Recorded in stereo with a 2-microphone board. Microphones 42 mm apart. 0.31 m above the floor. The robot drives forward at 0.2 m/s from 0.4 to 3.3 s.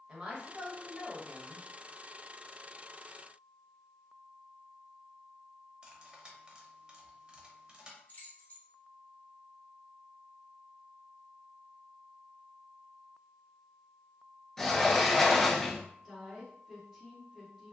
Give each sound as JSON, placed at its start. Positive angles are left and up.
{"t": 0.1, "sound": "a woman speaking", "side_deg": -20, "distance_m": 0.9}
{"t": 5.8, "sound": "cutlery clinking", "side_deg": -25, "distance_m": 0.7}
{"t": 8.1, "sound": "keys jangling", "side_deg": 45, "distance_m": 1.5}
{"t": 14.6, "sound": "a sliding door", "side_deg": 10, "distance_m": 0.8}
{"t": 16.0, "sound": "a woman speaking", "side_deg": 0, "distance_m": 1.6}